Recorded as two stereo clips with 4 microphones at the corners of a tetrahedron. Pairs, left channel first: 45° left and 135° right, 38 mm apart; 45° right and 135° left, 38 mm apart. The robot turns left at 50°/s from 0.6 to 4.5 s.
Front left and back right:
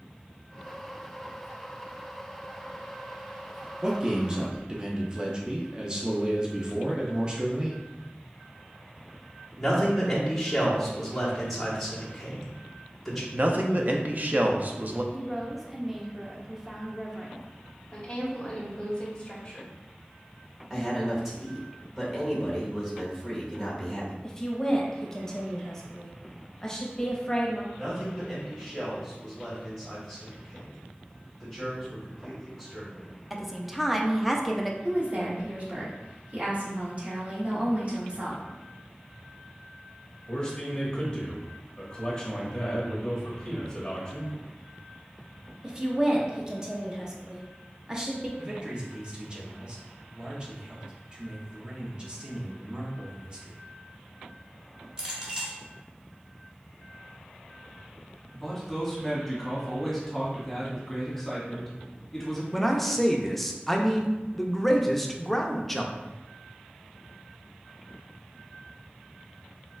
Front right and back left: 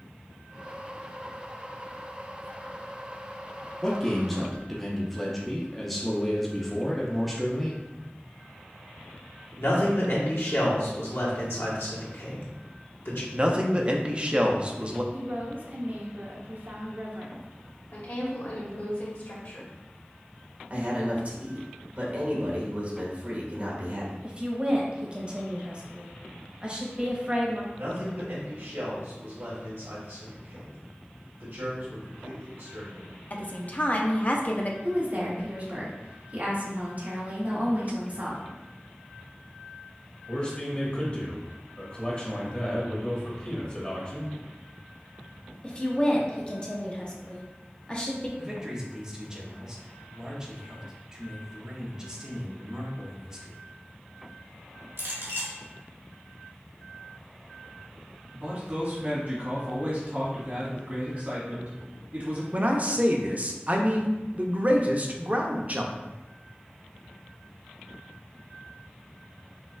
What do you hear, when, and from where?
3.8 s a man speaking: 90° right, 0.6 m; by 7.8 s 125° right, 0.6 m
9.6 s a man speaking: 45° right, 1.4 m
13.3 s a man speaking: 170° right, 0.6 m
15.1 s a woman speaking: 140° left, 0.6 m
17.9 s a woman speaking: 25° right, 1.6 m
20.7 s a man speaking: 145° left, 1.0 m
24.2 s a woman speaking: 100° left, 0.8 m
27.7 s a man speaking: 145° left, 1.2 m
33.3 s a woman speaking: 50° right, 0.6 m
34.8 s a woman speaking: 175° left, 1.2 m
40.3 s a man speaking: 10° right, 1.2 m
45.6 s a woman speaking: 75° right, 0.8 m
48.4 s a man speaking: 170° right, 0.8 m
55.0 s a clink: 155° left, 1.2 m
58.3 s a man speaking: 120° left, 1.2 m
62.5 s a man speaking: 125° left, 0.5 m